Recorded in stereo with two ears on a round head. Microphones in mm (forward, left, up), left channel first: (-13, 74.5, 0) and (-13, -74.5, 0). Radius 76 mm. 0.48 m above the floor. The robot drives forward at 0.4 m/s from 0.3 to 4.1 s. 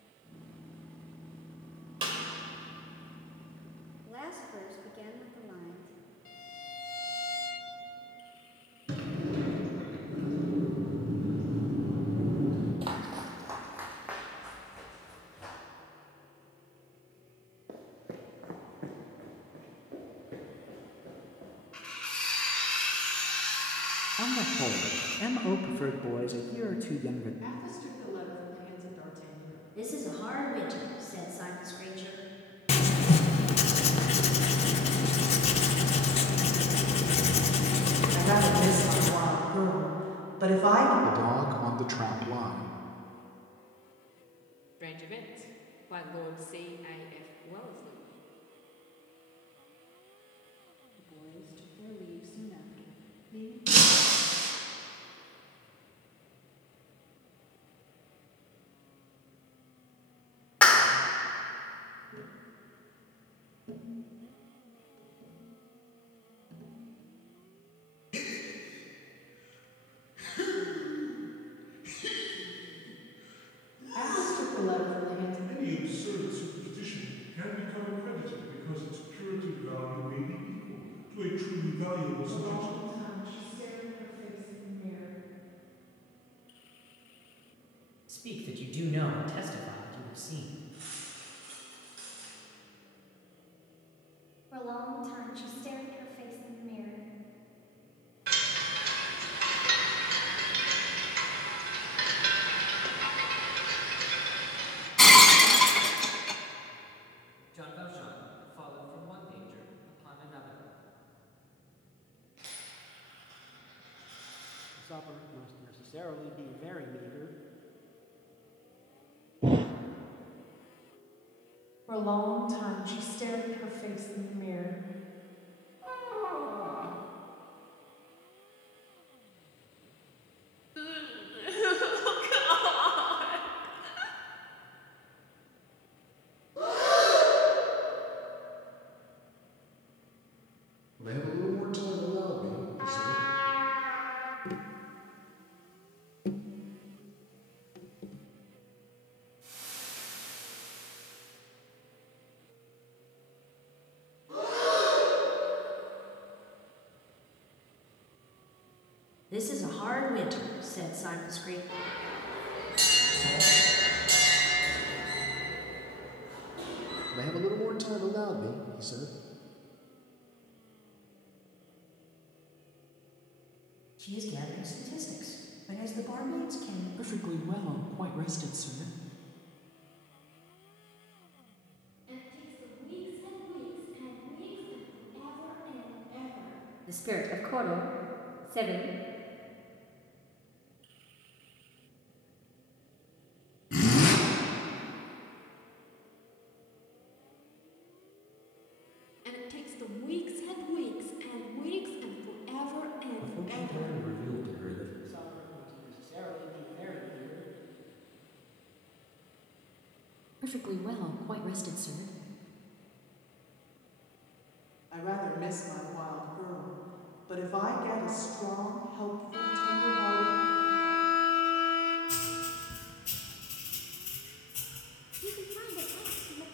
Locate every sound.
2.0 s a snare drum: 30° right (ahead or behind), 2 m
4.1 s a woman speaking: 10° right (ahead or behind), 1.0 m
6.2 s a violin: 50° left (ahead or behind), 0.6 m
8.9 s a sliding door: 70° right (ahead or behind), 2.5 m
12.8 s footsteps: 35° right (ahead or behind), 0.9 m; by 15.6 s 5° left (ahead or behind), 2.5 m
17.7 s footsteps: 50° right (ahead or behind), 1.5 m; by 21.5 s 55° right (ahead or behind), 5.5 m
21.7 s cutlery clinking: 5° left (ahead or behind), 1.3 m
24.2 s a man speaking: 15° left (ahead or behind), 0.7 m
27.4 s a woman speaking: 50° left (ahead or behind), 3 m
29.8 s a woman speaking: 5° right (ahead or behind), 4 m
32.7 s writing: 40° left (ahead or behind), 0.6 m
38.1 s a woman speaking: 65° right (ahead or behind), 2.5 m
41.0 s a man speaking: 20° right (ahead or behind), 0.9 m
44.8 s a woman speaking: 50° left (ahead or behind), 1.1 m
51.0 s a woman speaking: 10° left (ahead or behind), 1.0 m
53.7 s breaking glass: 45° right (ahead or behind), 1.3 m
60.6 s a clap: 10° left (ahead or behind), 0.9 m
62.1 s tapping: 75° right (ahead or behind), 1.7 m
68.1 s a gasp: 50° left (ahead or behind), 1.3 m
74.0 s a woman speaking: 25° left (ahead or behind), 3 m
75.5 s a man speaking: 70° right (ahead or behind), 4.5 m
82.2 s a woman speaking: 70° right (ahead or behind), 4 m
88.1 s a man speaking: 50° right (ahead or behind), 2 m
90.7 s cutlery clinking: 80° right, 3.5 m
94.5 s a woman speaking: 5° left (ahead or behind), 3.5 m
98.3 s a chime: 60° right (ahead or behind), 1.2 m
105.0 s breaking glass: centre (ahead or behind), 0.6 m
107.5 s a man speaking: centre (ahead or behind), 4 m
112.4 s a dropped coin: 75° right (ahead or behind), 4 m
114.8 s a man speaking: 10° left (ahead or behind), 1.0 m
119.4 s a thud: 30° right (ahead or behind), 0.5 m
121.9 s a woman speaking: 20° left (ahead or behind), 1.5 m
125.8 s a squeak: 10° right (ahead or behind), 0.8 m
130.8 s crying: 15° left (ahead or behind), 0.8 m
136.6 s breathing: 20° left (ahead or behind), 3.5 m
141.0 s a man speaking: 55° right (ahead or behind), 3 m
142.8 s a trumpet: 25° left (ahead or behind), 0.8 m
144.4 s tapping: 55° left (ahead or behind), 0.5 m
149.4 s frying: 60° right (ahead or behind), 2.5 m
154.3 s breathing: 20° right (ahead or behind), 4 m
159.3 s a woman speaking: centre (ahead or behind), 1.7 m
161.7 s a bell: 70° right (ahead or behind), 4 m
167.1 s a man speaking: 25° right (ahead or behind), 0.9 m
174.0 s a man speaking: 25° left (ahead or behind), 3 m
177.0 s a woman speaking: 20° right (ahead or behind), 1.0 m
182.1 s a woman speaking: 35° right (ahead or behind), 3 m
186.9 s a woman speaking: 20° right (ahead or behind), 0.9 m
193.7 s a zipper: 60° left (ahead or behind), 2 m
199.2 s a woman speaking: 45° left (ahead or behind), 1.2 m
203.2 s a man speaking: 15° right (ahead or behind), 1.8 m
205.0 s a man speaking: 60° right (ahead or behind), 3 m
210.4 s a woman speaking: 25° right (ahead or behind), 0.9 m
214.9 s a woman speaking: 35° left (ahead or behind), 1.5 m
219.3 s a violin: 55° left (ahead or behind), 1.5 m
222.1 s writing: 50° left (ahead or behind), 2.5 m
225.2 s a woman speaking: 20° left (ahead or behind), 0.9 m